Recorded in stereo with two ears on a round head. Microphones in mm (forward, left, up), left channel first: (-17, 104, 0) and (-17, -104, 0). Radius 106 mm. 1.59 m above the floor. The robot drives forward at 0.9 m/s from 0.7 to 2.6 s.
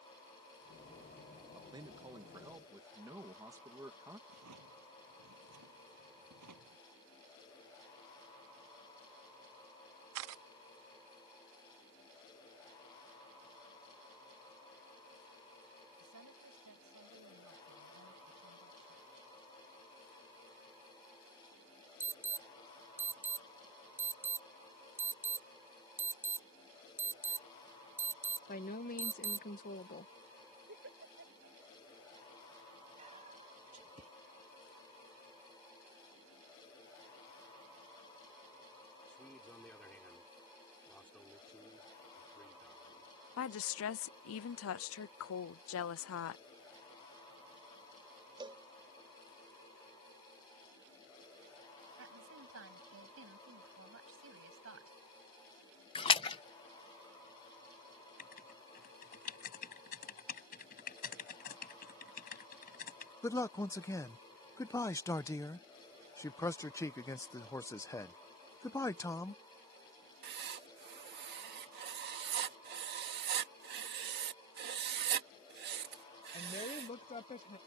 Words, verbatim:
A planet calling for help with no hospital or cockpit. By no means inconsolable. Swedes, on the other hand, lost only two or three times. My distress even touched her cold, jealous heart. At the same time, it has been food for much serious thought. Good luck once again. Goodbye, Star dear. She pressed her cheek against the horse's head. Goodbye, Tom. And Mary looked up at him.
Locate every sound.
1.6 s a man speaking: 20° right (ahead or behind); by 4.2 s 15° right (ahead or behind)
4.3 s a drawer: 85° right
10.2 s a camera shutter: 70° right (ahead or behind)
16.0 s a woman speaking: 80° right
22.0 s an alarm: 10° right (ahead or behind)
28.5 s a woman speaking: 40° left (ahead or behind)
30.7 s a giggle: 45° right (ahead or behind)
33.0 s whispering: 30° right (ahead or behind)
39.1 s a man speaking: 5° left (ahead or behind)
43.4 s a woman speaking: 65° left (ahead or behind)
48.4 s a cowbell: 20° right (ahead or behind)
52.0 s a woman speaking: 60° right (ahead or behind)
56.0 s a splash: 20° left (ahead or behind)
58.2 s writing: 35° left (ahead or behind)
63.2 s a man speaking: 15° left (ahead or behind)
70.2 s writing: 45° right (ahead or behind)
76.3 s a woman speaking: 25° left (ahead or behind)